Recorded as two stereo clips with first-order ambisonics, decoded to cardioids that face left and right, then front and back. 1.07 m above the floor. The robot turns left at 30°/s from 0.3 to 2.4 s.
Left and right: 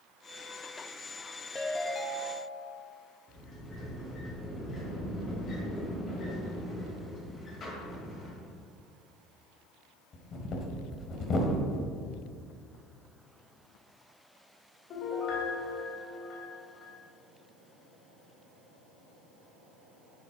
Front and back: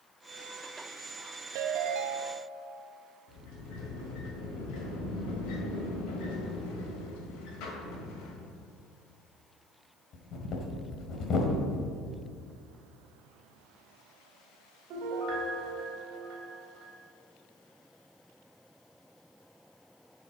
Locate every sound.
1.6 s a ringtone: 170° left, 0.9 m; by 2.7 s 145° left, 0.9 m
3.3 s a sliding door: 25° left, 2 m
10.1 s breathing: 40° left, 1.1 m
14.9 s a piano: 135° left, 2.5 m